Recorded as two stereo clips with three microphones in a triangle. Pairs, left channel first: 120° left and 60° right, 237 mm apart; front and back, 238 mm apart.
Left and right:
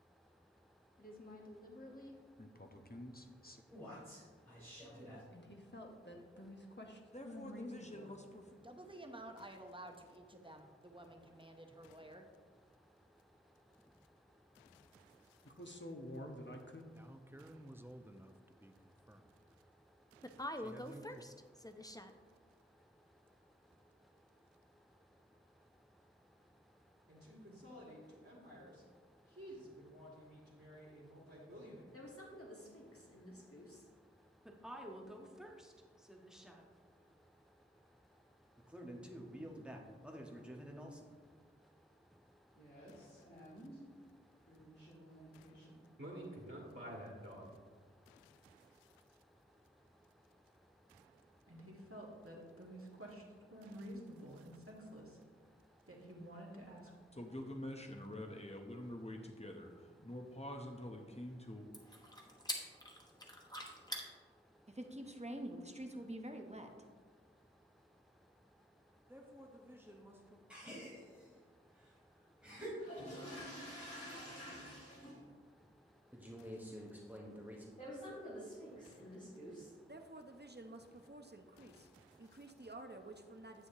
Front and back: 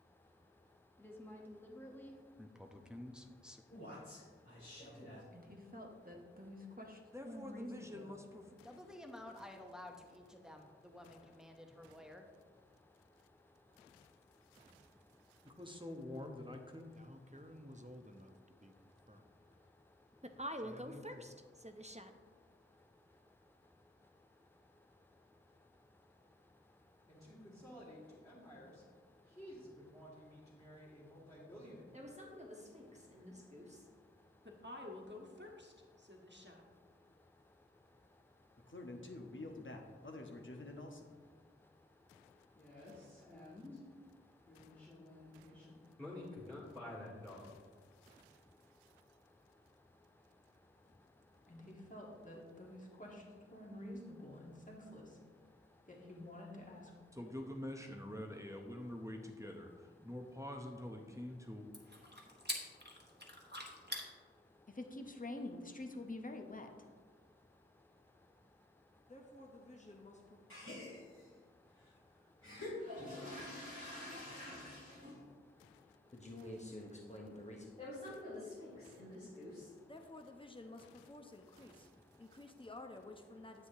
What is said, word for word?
It is mine deliberately. Republicans. What? I shouted at. And he felt that those questions. Therefore, the vision must prove. Double the amount I had allowed to each of them, the woman commanded her lawyer. It was so warm that I couldn't. Now, Karen was old enough to be firm. But I will go first, said the shadow. And to consolidate two empires, he's been wanting me to marry a multi-billionaire. There was something of the Sphinx in this goose. But I will go first, said the shadow. McClurden, too, wheeled back. Others were driven in also. Yes, and? Money could not buy that dog. And he felt that those questions were unreasonable and sexless, yet he wanted to ask. So Gilgamesh and Arad Ea went on their way together, nor paused until they came to... If it keeps raining, the streets will be very wet. Therefore the vision must... Julius soon explained the reason. There was something of the Sphinx in this goose. Therefore the vision must perforce increase. Increase the ardor which from that is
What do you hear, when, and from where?
1.0 s a woman speaking: 80° left, 1.1 m
2.4 s a man speaking: 95° left, 0.7 m
3.7 s a man speaking: 40° left, 4 m
5.3 s a woman speaking: 140° left, 0.9 m
7.1 s a woman speaking: 115° left, 0.7 m
8.6 s a woman speaking: 95° right, 0.7 m
15.4 s a man speaking: 115° left, 0.9 m
16.9 s a man speaking: 140° right, 0.5 m
20.2 s a woman speaking: straight behind, 0.5 m
27.1 s a woman speaking: 70° right, 1.9 m
31.9 s a woman speaking: 120° left, 1.4 m
34.5 s a woman speaking: 150° right, 1.1 m
38.6 s a man speaking: 25° left, 1.0 m
42.5 s a woman speaking: 80° left, 2 m
46.0 s a man speaking: 85° right, 1.7 m
51.5 s a woman speaking: 50° right, 1.6 m
57.1 s a man speaking: 120° left, 0.7 m
61.7 s chewing: 175° right, 1.1 m
64.7 s a woman speaking: 20° right, 0.7 m
69.1 s a woman speaking: 10° left, 0.8 m
70.5 s a gasp: 25° left, 3.5 m
72.8 s a toilet flushing: 125° left, 3 m
76.1 s a man speaking: 15° left, 0.9 m
77.8 s a woman speaking: 65° left, 4 m
79.9 s a woman speaking: 55° right, 0.5 m